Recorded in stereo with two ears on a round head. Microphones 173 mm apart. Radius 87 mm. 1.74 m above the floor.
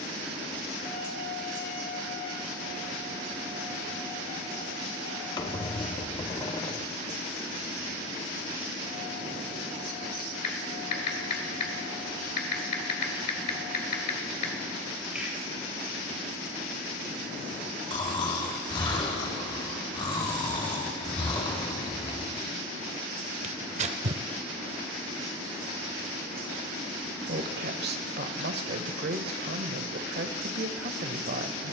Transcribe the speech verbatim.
Old caps about must integrate on the type to be accompanied by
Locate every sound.
5.4 s a squeak: 25° left (ahead or behind), 0.6 m
10.4 s typing on a keyboard: 50° left (ahead or behind), 2.5 m
15.2 s a finger snap: 5° right (ahead or behind), 5.5 m
17.9 s snoring: 30° left (ahead or behind), 3 m
23.4 s tearing paper: 40° right (ahead or behind), 0.6 m
27.3 s a woman speaking: 60° right (ahead or behind), 1.4 m